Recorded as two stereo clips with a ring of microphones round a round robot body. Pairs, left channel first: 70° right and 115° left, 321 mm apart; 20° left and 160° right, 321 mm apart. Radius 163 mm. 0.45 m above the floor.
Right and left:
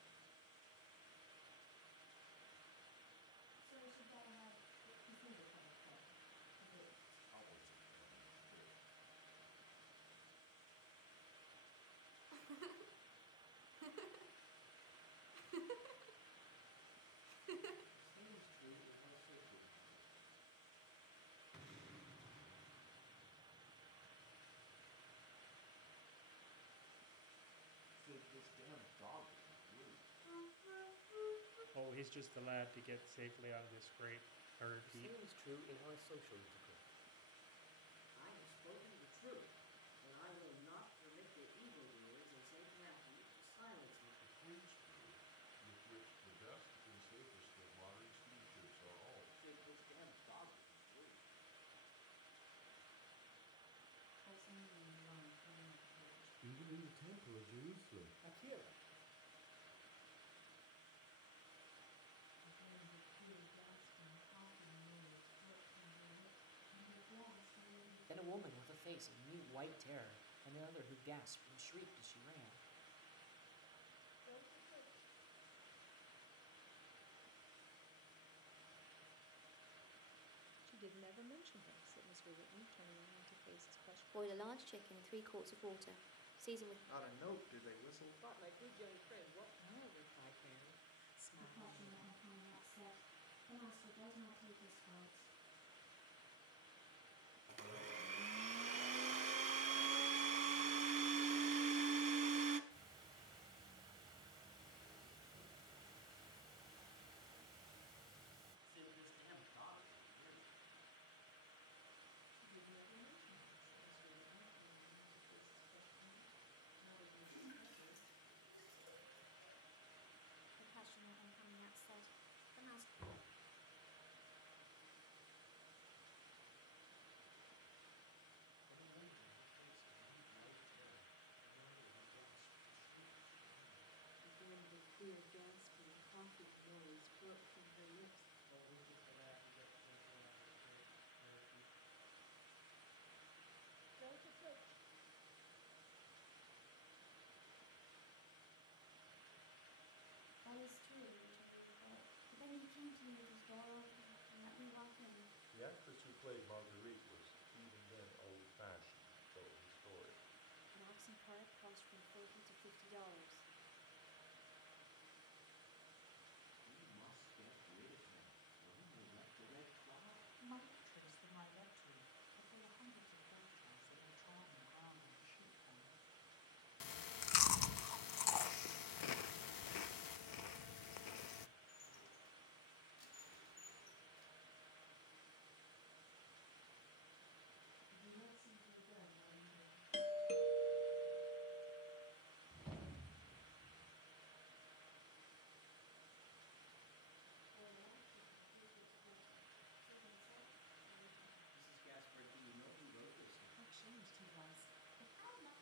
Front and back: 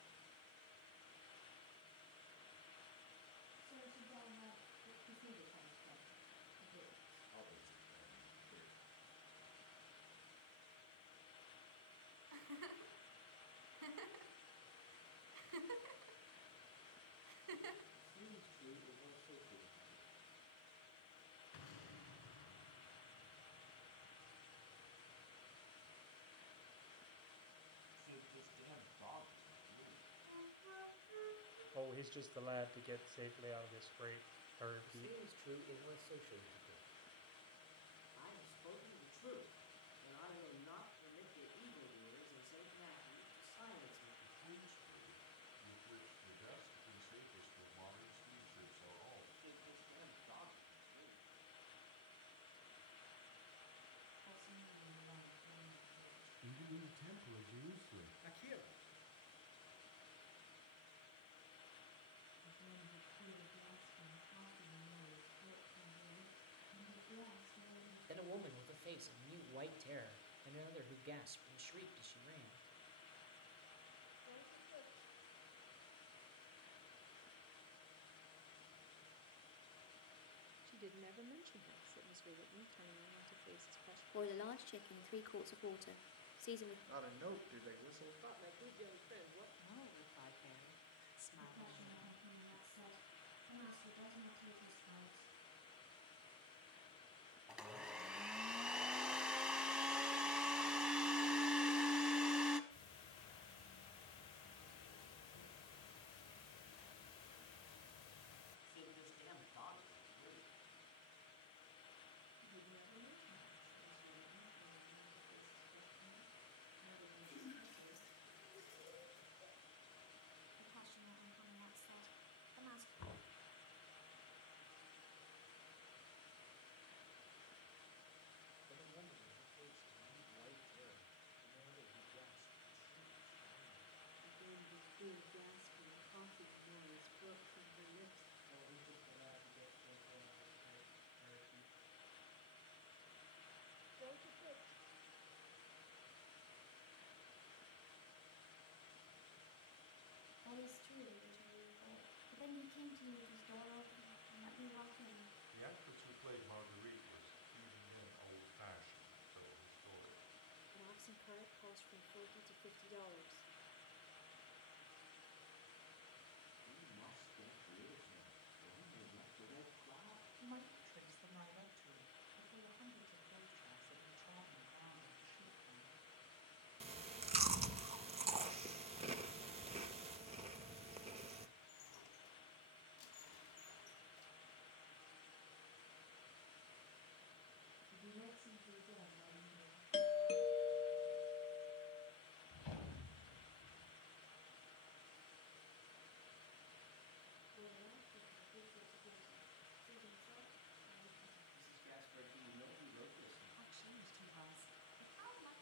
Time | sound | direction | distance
3.6 | a woman speaking | 65° right | 3.5 m
5.1 | a woman speaking | 110° right | 4.5 m
7.3 | a man speaking | 40° right | 3.5 m
12.3 | a giggle | 165° left | 1.1 m
17.9 | a man speaking | 50° right | 6 m
21.5 | an explosion | 20° left | 4 m
28.0 | a man speaking | 165° right | 4.5 m
30.2 | a flute | 155° right | 2.5 m
31.7 | a man speaking | 140° left | 0.9 m
34.8 | a man speaking | 160° right | 1.6 m
38.1 | a man speaking | 15° right | 5.5 m
44.2 | a man speaking | 160° right | 2.5 m
49.3 | a man speaking | 120° right | 1.5 m
54.2 | a woman speaking | 155° right | 4.5 m
56.4 | a man speaking | 170° left | 1.2 m
58.2 | a man speaking | 35° left | 2 m
62.4 | a woman speaking | 50° right | 4 m
68.1 | a man speaking | 175° right | 1.4 m
74.2 | a woman speaking | 10° right | 2 m
80.7 | a woman speaking | 165° left | 0.8 m
84.1 | a woman speaking | 25° left | 0.9 m
86.9 | a man speaking | 110° right | 1.3 m
88.2 | a woman speaking | 150° right | 1.5 m
89.6 | a woman speaking | 10° right | 1.5 m
91.4 | a woman speaking | 165° right | 4 m
97.5 | a blender | 120° left | 1.3 m
102.7 | ticking | 20° left | 1.7 m
108.7 | a man speaking | 15° right | 6 m
112.3 | a woman speaking | 115° right | 8 m
117.2 | a splash | 50° right | 7 m
120.6 | a woman speaking | 120° right | 1.8 m
123.0 | knocking | 20° left | 5 m
128.7 | a man speaking | 60° right | 3 m
134.2 | a woman speaking | 125° right | 1.9 m
138.5 | a man speaking | 100° right | 5.5 m
144.0 | a woman speaking | 160° left | 0.9 m
150.4 | a woman speaking | 20° right | 3 m
155.5 | a man speaking | 145° right | 2.5 m
160.7 | a woman speaking | 65° left | 0.9 m
166.7 | a man speaking | 25° right | 6.5 m
170.4 | a woman speaking | 110° right | 2.5 m
176.8 | chewing | 85° right | 0.7 m
181.6 | dishes clattering | 5° right | 2.5 m
187.9 | a woman speaking | 80° right | 5 m
189.9 | a doorbell | 25° right | 1.2 m
192.5 | a whoosh | 20° left | 3 m
197.6 | a woman speaking | 55° right | 7 m
201.5 | a man speaking | 120° right | 5.5 m
203.6 | a woman speaking | 170° right | 2.5 m